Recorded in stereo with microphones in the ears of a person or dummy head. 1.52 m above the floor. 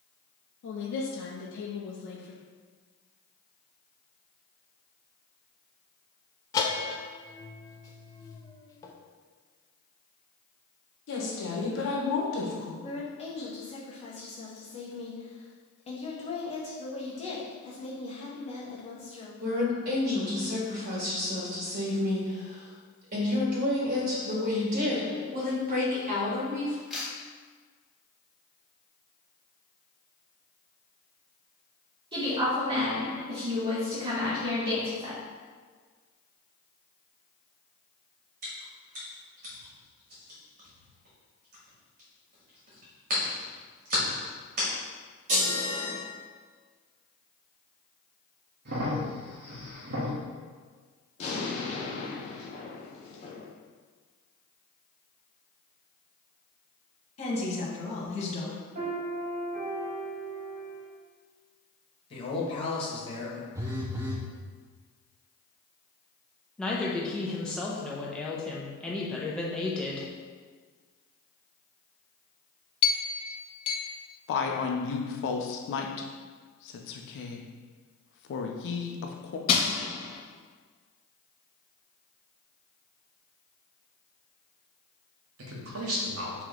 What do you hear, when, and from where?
0.6 s a woman speaking: 70° left (ahead or behind), 0.6 m
6.5 s a bell: 25° left (ahead or behind), 0.5 m
11.1 s a woman speaking: 65° left (ahead or behind), 1.1 m
12.8 s a woman speaking: 30° left (ahead or behind), 0.9 m
19.4 s a woman speaking: 45° right (ahead or behind), 1.9 m
25.3 s a woman speaking: 45° right (ahead or behind), 1.3 m
26.9 s a camera shutter: 5° left (ahead or behind), 1.5 m
32.1 s a woman speaking: 30° right (ahead or behind), 1.2 m
38.4 s chewing: 50° right (ahead or behind), 1.5 m
45.3 s a chime: 45° right (ahead or behind), 1.1 m
48.6 s a crack: 60° right (ahead or behind), 1.0 m
51.2 s an explosion: 40° left (ahead or behind), 1.0 m
57.2 s a woman speaking: 45° left (ahead or behind), 1.4 m
58.8 s a piano: 45° right (ahead or behind), 1.6 m
62.1 s a man speaking: 35° left (ahead or behind), 1.4 m
63.5 s a phone buzzing: 15° right (ahead or behind), 0.6 m
66.6 s a woman speaking: 10° left (ahead or behind), 0.9 m
72.8 s a clink: 40° left (ahead or behind), 1.1 m
74.3 s a woman speaking: 65° left (ahead or behind), 0.6 m
79.5 s crushing: 35° left (ahead or behind), 1.4 m
85.4 s a man speaking: 75° right (ahead or behind), 1.0 m